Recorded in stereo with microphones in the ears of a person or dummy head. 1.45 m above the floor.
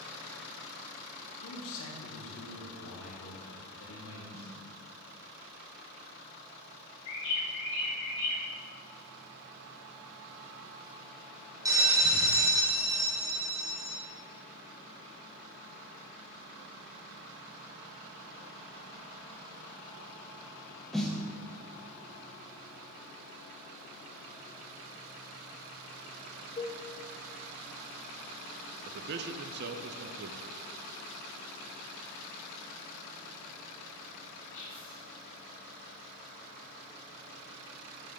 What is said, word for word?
You said it was a good Bible that he made. But the bishop himself was concluded.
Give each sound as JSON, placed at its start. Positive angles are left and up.
{"t": 1.4, "sound": "a man speaking", "side_deg": 80, "distance_m": 1.0}
{"t": 4.3, "sound": "a snare drum", "side_deg": 10, "distance_m": 1.5}
{"t": 7.1, "sound": "a bird", "side_deg": 70, "distance_m": 2.0}
{"t": 11.7, "sound": "a bell", "side_deg": -20, "distance_m": 0.6}
{"t": 20.9, "sound": "a snare drum", "side_deg": 0, "distance_m": 0.6}
{"t": 26.6, "sound": "a cowbell", "side_deg": 30, "distance_m": 0.6}
{"t": 28.9, "sound": "a man speaking", "side_deg": -55, "distance_m": 0.6}
{"t": 34.5, "sound": "whispering", "side_deg": 55, "distance_m": 1.3}